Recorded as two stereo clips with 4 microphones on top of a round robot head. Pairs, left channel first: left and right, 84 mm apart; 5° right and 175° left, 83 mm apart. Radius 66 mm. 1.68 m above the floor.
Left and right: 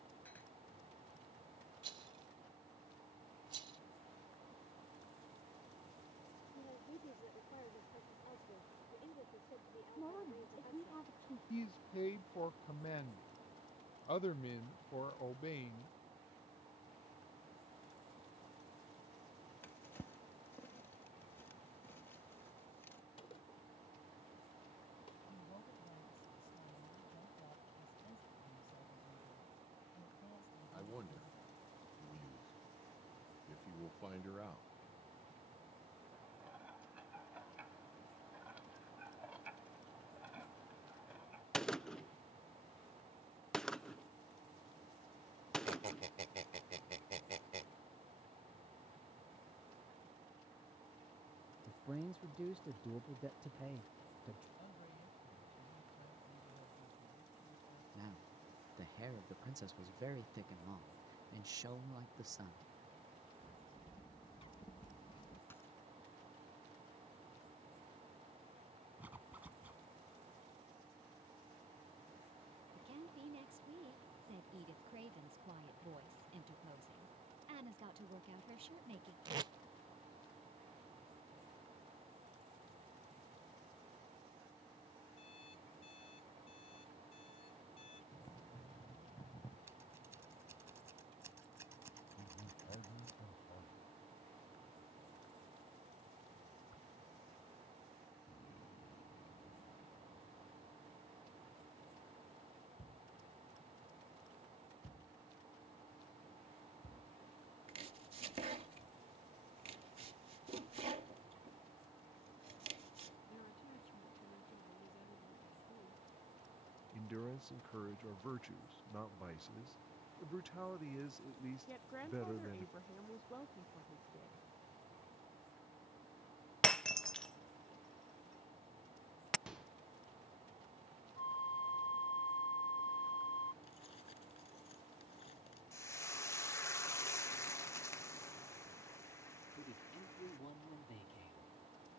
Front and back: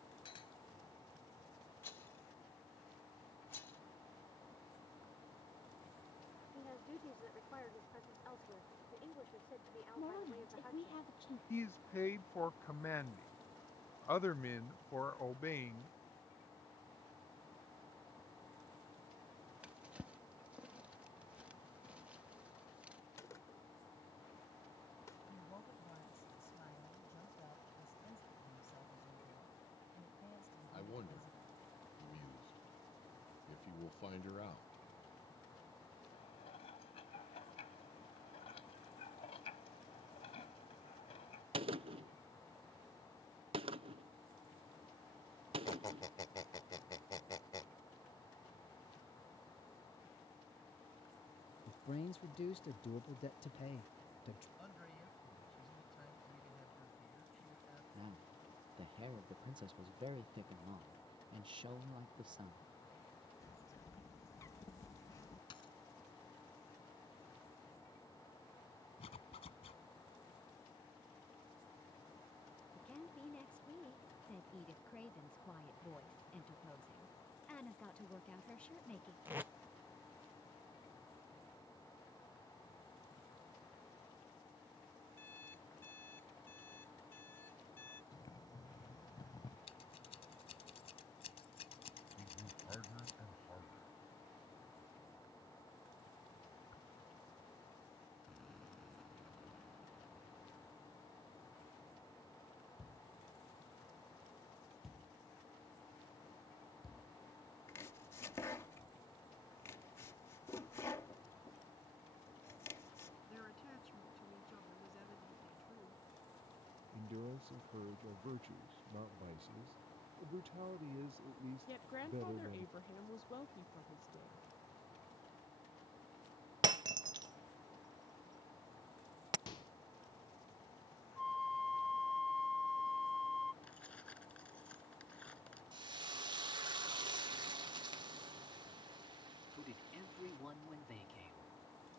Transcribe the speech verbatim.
Duties that require his presence elsewhere. The English are said to be out by way of the Hudson. He is paid for commanding, other men for obeying. I wonder, he mused, if he will find her out. If brains reduced, a doable debt to pay. Don't you? Andrea, isn't it time for you to have your beard shaved out? Now, the hair of the princess was very thick and long, and shone like the sun. It can't be next week, said Edith Craven's quiet voice, interposing. Anna's got to work out her shirt making. He grew harder and harder. Their attachment to each other was evidently true. Endurance and courage are virtues, not vices. Brutality is, at least, Yet grandfather better than... Abraham was wealthy for his day. Who did everyone when they came?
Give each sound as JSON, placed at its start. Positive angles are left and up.
{"t": 0.2, "sound": "a clink", "azimuth_deg": 15}
{"t": 1.8, "sound": "a rattle", "azimuth_deg": -70}
{"t": 6.5, "sound": "a woman speaking", "azimuth_deg": 70}
{"t": 10.0, "sound": "a woman speaking", "azimuth_deg": 15}
{"t": 11.5, "sound": "a man speaking", "azimuth_deg": 55}
{"t": 19.6, "sound": "a drawer", "azimuth_deg": 120}
{"t": 23.2, "sound": "a gunshot", "azimuth_deg": 45}
{"t": 25.3, "sound": "a woman speaking", "azimuth_deg": 55}
{"t": 30.7, "sound": "a man speaking", "azimuth_deg": -5}
{"t": 36.1, "sound": "dishes clattering", "azimuth_deg": -10}
{"t": 41.5, "sound": "a gunshot", "azimuth_deg": 170}
{"t": 45.6, "sound": "a squeak", "azimuth_deg": -65}
{"t": 51.7, "sound": "a man speaking", "azimuth_deg": -10}
{"t": 54.6, "sound": "a man speaking", "azimuth_deg": 80}
{"t": 57.9, "sound": "a man speaking", "azimuth_deg": -135}
{"t": 63.4, "sound": "a bird", "azimuth_deg": 45}
{"t": 65.5, "sound": "a dropped coin", "azimuth_deg": 15}
{"t": 69.0, "sound": "a zipper", "azimuth_deg": -15}
{"t": 72.8, "sound": "a woman speaking", "azimuth_deg": -85}
{"t": 79.2, "sound": "tape being pulled", "azimuth_deg": -110}
{"t": 85.2, "sound": "an alarm clock", "azimuth_deg": 60}
{"t": 88.1, "sound": "boiling", "azimuth_deg": 35}
{"t": 89.7, "sound": "scissors", "azimuth_deg": -20}
{"t": 92.2, "sound": "a man speaking", "azimuth_deg": 75}
{"t": 96.7, "sound": "a whoosh", "azimuth_deg": 35}
{"t": 98.3, "sound": "an explosion", "azimuth_deg": 80}
{"t": 102.8, "sound": "a thud", "azimuth_deg": 90}
{"t": 107.7, "sound": "chopping", "azimuth_deg": -75}
{"t": 113.3, "sound": "a woman speaking", "azimuth_deg": 80}
{"t": 116.9, "sound": "a man speaking", "azimuth_deg": -175}
{"t": 121.7, "sound": "a woman speaking", "azimuth_deg": 15}
{"t": 126.6, "sound": "breaking glass", "azimuth_deg": 165}
{"t": 129.5, "sound": "a microwave", "azimuth_deg": -10}
{"t": 131.2, "sound": "a flute", "azimuth_deg": 85}
{"t": 133.6, "sound": "keys jangling", "azimuth_deg": 70}
{"t": 135.7, "sound": "frying", "azimuth_deg": 145}
{"t": 139.5, "sound": "a man speaking", "azimuth_deg": 75}